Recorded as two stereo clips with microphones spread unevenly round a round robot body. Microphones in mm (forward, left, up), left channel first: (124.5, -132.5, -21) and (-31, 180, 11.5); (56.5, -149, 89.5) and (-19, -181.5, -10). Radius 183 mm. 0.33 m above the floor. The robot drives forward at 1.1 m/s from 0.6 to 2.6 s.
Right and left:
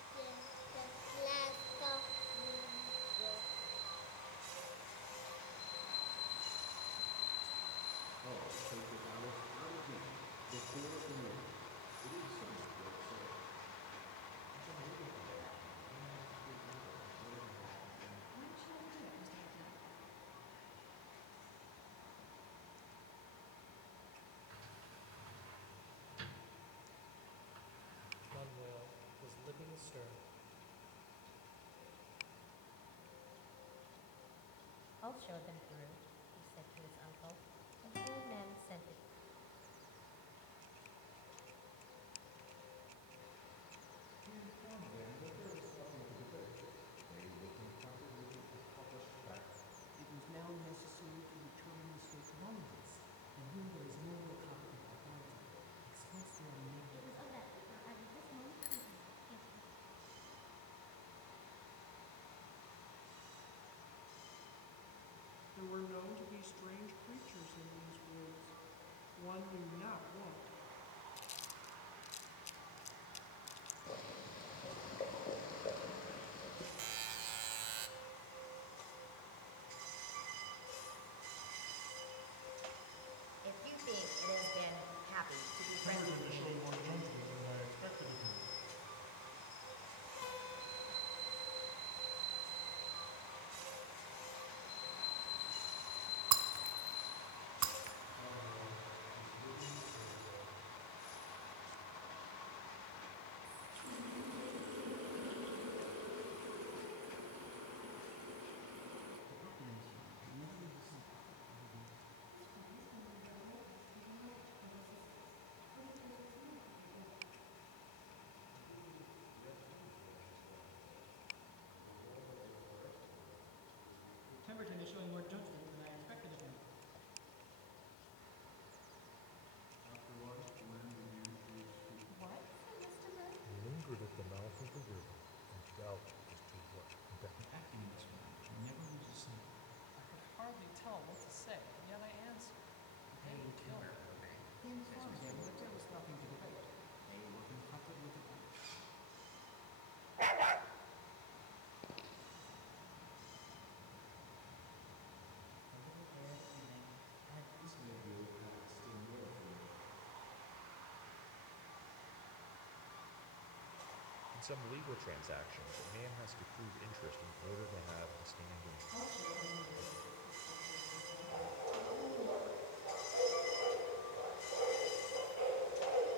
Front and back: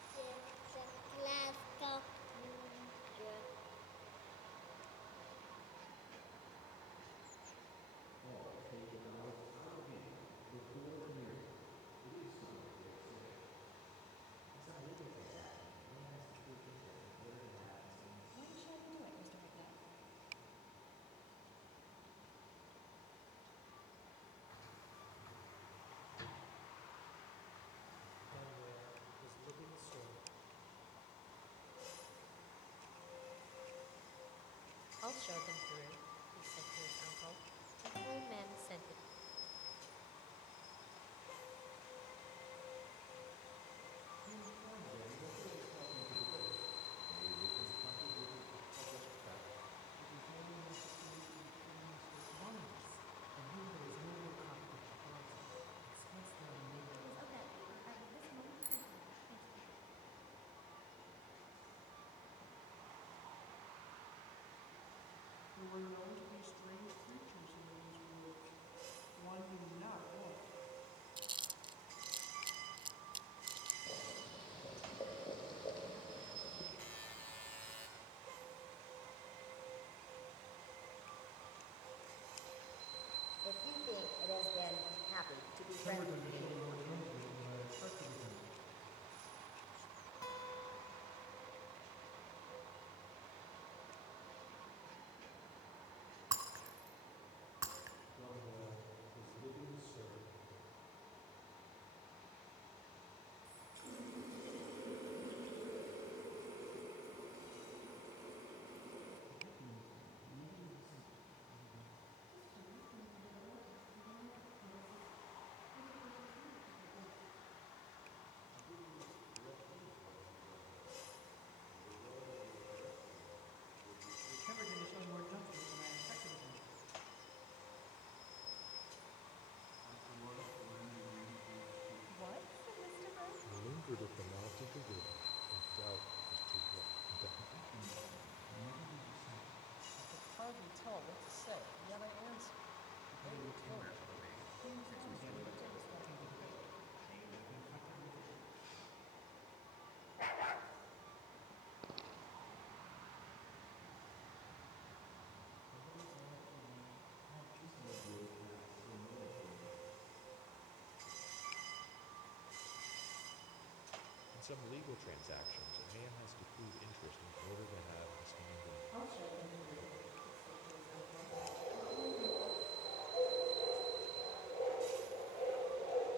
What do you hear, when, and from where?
0.1 s singing: 10° right, 1.7 m; by 3.5 s 165° right, 1.2 m
8.2 s a man speaking: 40° left, 5 m
14.5 s a man speaking: 150° right, 5 m
18.3 s a woman speaking: 20° right, 3 m
24.5 s a sliding door: 150° left, 1.3 m
28.2 s a man speaking: 70° left, 1.5 m
35.0 s a woman speaking: 145° right, 1.7 m
38.0 s a guitar: straight ahead, 3 m
44.3 s a man speaking: 145° right, 7.5 m
50.0 s a man speaking: 30° left, 2.5 m
52.3 s a woman speaking: 175° right, 3 m
56.9 s a woman speaking: 150° right, 2.5 m
58.6 s a bicycle bell: 60° right, 3 m
65.6 s a woman speaking: 5° left, 3 m
71.2 s chewing: 135° right, 0.7 m
73.9 s boiling: 5° left, 4.5 m
76.8 s a buzzer: 130° left, 1.4 m
83.4 s a woman speaking: 145° left, 1.7 m
85.8 s a man speaking: 130° left, 3 m
90.2 s a guitar: 45° right, 3 m
96.3 s breaking glass: 165° left, 1.3 m
98.1 s a man speaking: 55° right, 8 m
103.5 s a running tap: 170° left, 3 m
109.3 s a man speaking: 60° left, 3 m
112.3 s a woman speaking: 160° left, 5 m
118.5 s a man speaking: 50° right, 5.5 m
124.5 s a man speaking: 175° left, 3 m
129.8 s a man speaking: 145° right, 4.5 m
132.1 s a woman speaking: 95° right, 2 m
133.4 s a man speaking: 115° right, 0.9 m
137.4 s a man speaking: 80° left, 2.5 m
140.0 s a man speaking: 55° right, 1.8 m
143.1 s a man speaking: 50° right, 5 m
144.6 s a man speaking: 10° left, 3.5 m
148.5 s a zipper: 80° left, 5.5 m
150.2 s a dog barking: 45° left, 0.7 m
151.8 s breathing: 140° right, 2 m
155.7 s a man speaking: 135° left, 2.0 m
157.6 s a man speaking: 60° left, 8 m
164.3 s a man speaking: 75° left, 0.8 m
168.9 s a woman speaking: 125° right, 9.5 m
171.3 s a dog barking: 80° left, 9.5 m